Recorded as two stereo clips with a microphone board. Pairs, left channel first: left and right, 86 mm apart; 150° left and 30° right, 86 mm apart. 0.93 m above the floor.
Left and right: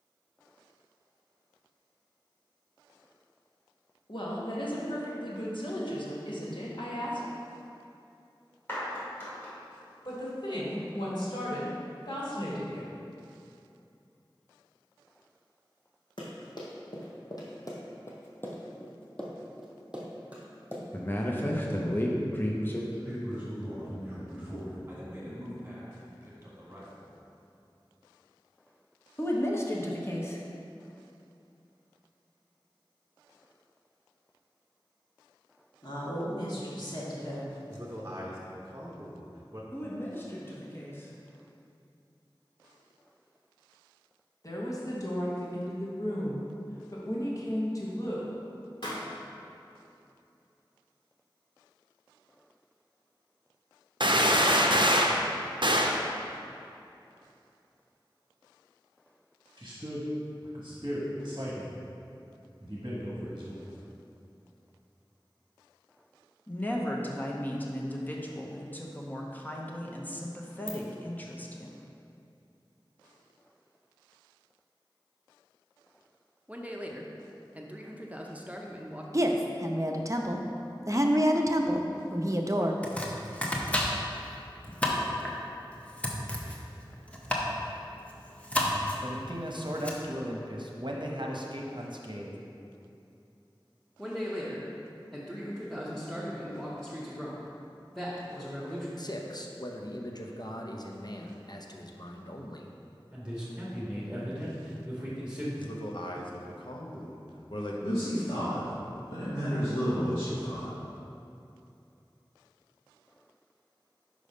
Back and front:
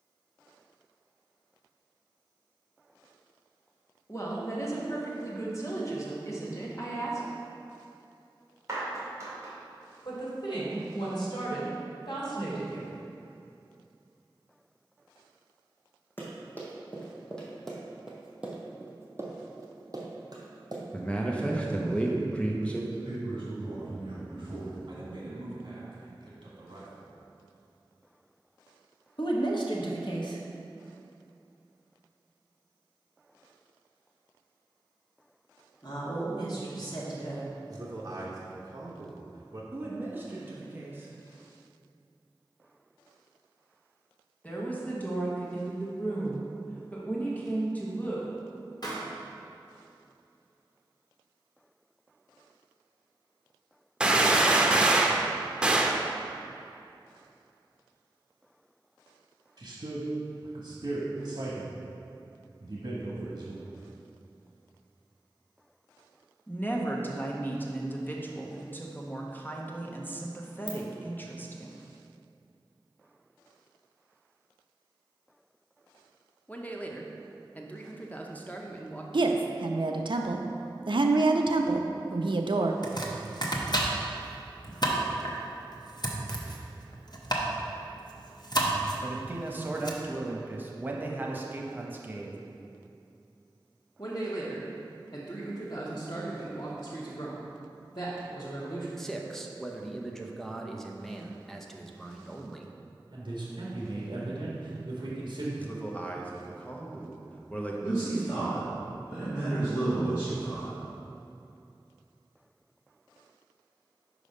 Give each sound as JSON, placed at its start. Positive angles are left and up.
{"t": 4.1, "sound": "a woman speaking", "azimuth_deg": 100, "distance_m": 1.2}
{"t": 8.7, "sound": "a clap", "azimuth_deg": 25, "distance_m": 2.5}
{"t": 10.1, "sound": "a woman speaking", "azimuth_deg": 115, "distance_m": 2.0}
{"t": 16.2, "sound": "running footsteps", "azimuth_deg": 85, "distance_m": 1.8}
{"t": 20.9, "sound": "a man speaking", "azimuth_deg": 100, "distance_m": 0.6}
{"t": 22.9, "sound": "a man speaking", "azimuth_deg": -15, "distance_m": 2.0}
{"t": 24.9, "sound": "a man speaking", "azimuth_deg": -30, "distance_m": 1.7}
{"t": 29.2, "sound": "a woman speaking", "azimuth_deg": 150, "distance_m": 1.0}
{"t": 35.8, "sound": "a woman speaking", "azimuth_deg": 120, "distance_m": 1.7}
{"t": 37.7, "sound": "a man speaking", "azimuth_deg": -45, "distance_m": 0.7}
{"t": 39.7, "sound": "a woman speaking", "azimuth_deg": 30, "distance_m": 1.1}
{"t": 44.4, "sound": "a woman speaking", "azimuth_deg": 90, "distance_m": 1.0}
{"t": 48.8, "sound": "a pop", "azimuth_deg": 110, "distance_m": 2.0}
{"t": 54.0, "sound": "a gunshot", "azimuth_deg": -110, "distance_m": 0.5}
{"t": 59.6, "sound": "a man speaking", "azimuth_deg": -55, "distance_m": 1.0}
{"t": 66.5, "sound": "a woman speaking", "azimuth_deg": 130, "distance_m": 0.7}
{"t": 70.7, "sound": "a ringtone", "azimuth_deg": -40, "distance_m": 1.4}
{"t": 76.5, "sound": "a man speaking", "azimuth_deg": -150, "distance_m": 0.6}
{"t": 79.1, "sound": "a woman speaking", "azimuth_deg": -40, "distance_m": 0.5}
{"t": 82.8, "sound": "chopping", "azimuth_deg": 165, "distance_m": 0.7}
{"t": 89.0, "sound": "a man speaking", "azimuth_deg": -95, "distance_m": 0.7}
{"t": 94.0, "sound": "a man speaking", "azimuth_deg": 180, "distance_m": 0.9}
{"t": 99.0, "sound": "a man speaking", "azimuth_deg": 65, "distance_m": 0.6}
{"t": 103.1, "sound": "a man speaking", "azimuth_deg": -10, "distance_m": 1.8}
{"t": 105.6, "sound": "a man speaking", "azimuth_deg": 80, "distance_m": 0.8}
{"t": 107.8, "sound": "a man speaking", "azimuth_deg": 105, "distance_m": 1.6}